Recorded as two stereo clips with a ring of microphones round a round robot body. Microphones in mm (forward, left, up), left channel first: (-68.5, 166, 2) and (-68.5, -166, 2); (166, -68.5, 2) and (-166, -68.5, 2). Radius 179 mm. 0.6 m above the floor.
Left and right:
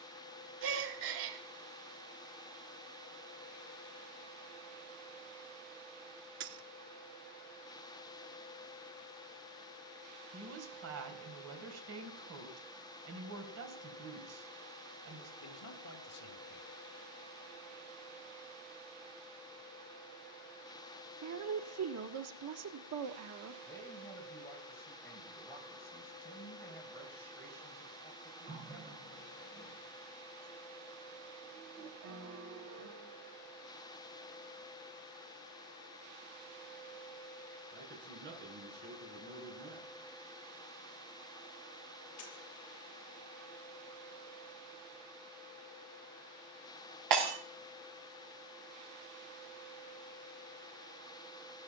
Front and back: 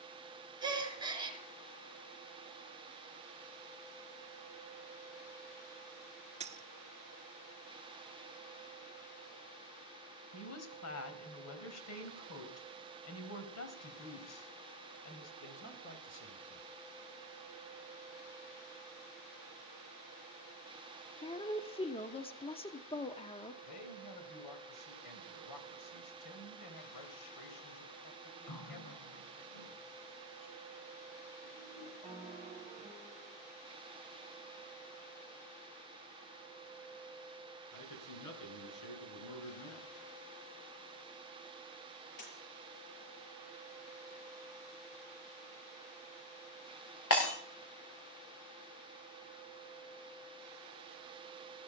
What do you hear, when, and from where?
0.6 s a gasp: 105° right, 5 m
6.4 s a dropped coin: 110° right, 1.5 m
10.3 s a woman speaking: 40° right, 3 m
15.4 s a man speaking: 55° left, 1.7 m
21.2 s a woman speaking: 70° right, 1.0 m
23.6 s a man speaking: 5° left, 4 m
28.5 s a running tap: 20° right, 4.5 m
32.0 s a piano: 110° right, 4.5 m
37.7 s a man speaking: 25° right, 7 m
42.2 s a dropped coin: 40° left, 7 m
47.1 s breaking glass: 45° right, 5 m